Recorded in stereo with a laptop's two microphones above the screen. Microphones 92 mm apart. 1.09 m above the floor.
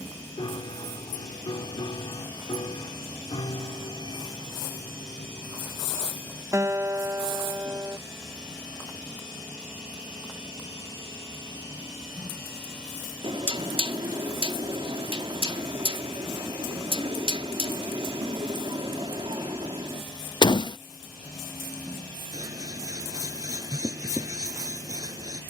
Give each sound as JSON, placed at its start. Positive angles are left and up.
{"t": 0.4, "sound": "a piano", "side_deg": 70}
{"t": 6.5, "sound": "a guitar", "side_deg": -35}
{"t": 13.2, "sound": "knocking", "side_deg": -75}
{"t": 20.4, "sound": "a door slam", "side_deg": 55}
{"t": 22.3, "sound": "scissors", "side_deg": -40}